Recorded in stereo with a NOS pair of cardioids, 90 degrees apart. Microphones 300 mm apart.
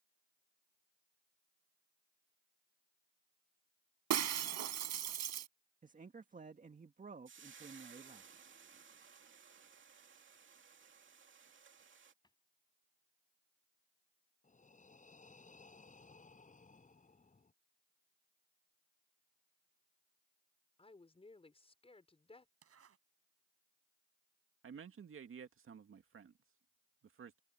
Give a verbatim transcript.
His anchor fled, and he broke into a merry laugh. I was nearly scared to death. I mentioned the idea to some of my friends. The first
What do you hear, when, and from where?
4.1 s breaking glass: 70° right
5.8 s a man speaking: 30° right
7.2 s frying: 40° right
12.2 s a cupboard door: 15° left
14.4 s breathing: 25° left
20.8 s a woman speaking: 20° left
22.6 s a zipper: 55° right
24.6 s a man speaking: 45° right